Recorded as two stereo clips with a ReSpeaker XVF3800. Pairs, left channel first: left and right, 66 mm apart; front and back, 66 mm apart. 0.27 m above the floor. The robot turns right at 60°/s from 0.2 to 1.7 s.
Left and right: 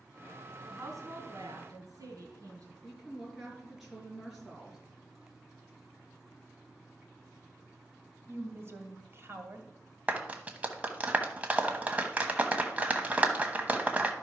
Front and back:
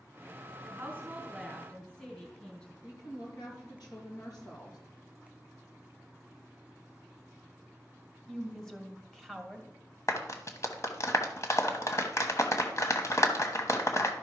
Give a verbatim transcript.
The household laughed, and Sadie came to. We can look after the children ourselves. You miserable coward.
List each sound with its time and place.
0.7 s a woman speaking: 140° right, 2.5 m; by 2.7 s 75° right, 2.5 m
2.8 s a woman speaking: 5° right, 4 m
8.3 s a woman speaking: 80° right, 1.6 m
10.1 s a clap: 25° right, 1.1 m